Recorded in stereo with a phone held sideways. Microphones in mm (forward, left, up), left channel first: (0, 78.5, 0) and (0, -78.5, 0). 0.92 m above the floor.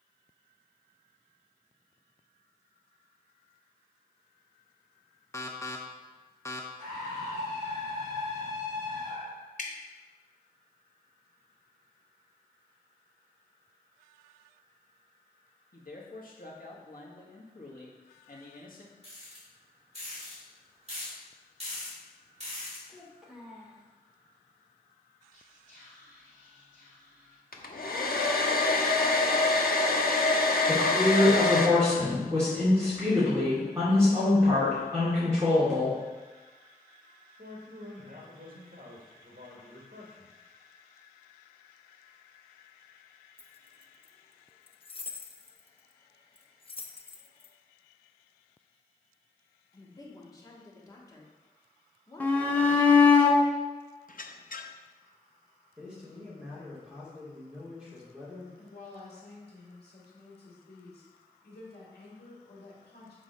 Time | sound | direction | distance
5.3 | an alarm | 15° left (ahead or behind) | 0.7 m
6.8 | a scream | 45° right (ahead or behind) | 2.5 m
9.6 | dripping | 50° left (ahead or behind) | 1.1 m
15.7 | a man speaking | 60° left (ahead or behind) | 1.5 m
19.0 | a rattle | 40° right (ahead or behind) | 4 m
22.9 | a child speaking | 5° right (ahead or behind) | 2 m
25.3 | whispering | 50° left (ahead or behind) | 3.5 m
27.5 | a hair dryer | 65° left (ahead or behind) | 0.9 m
30.7 | a woman speaking | 20° right (ahead or behind) | 2.5 m
37.4 | a man speaking | 60° right (ahead or behind) | 1.4 m
43.4 | keys jangling | 35° left (ahead or behind) | 0.7 m
49.7 | a woman speaking | 20° left (ahead or behind) | 1.6 m
52.2 | a shout | 10° left (ahead or behind) | 0.6 m
54.1 | a squeak | 60° left (ahead or behind) | 0.5 m
55.8 | a man speaking | 5° right (ahead or behind) | 2.5 m
58.6 | a woman speaking | 75° left (ahead or behind) | 2.5 m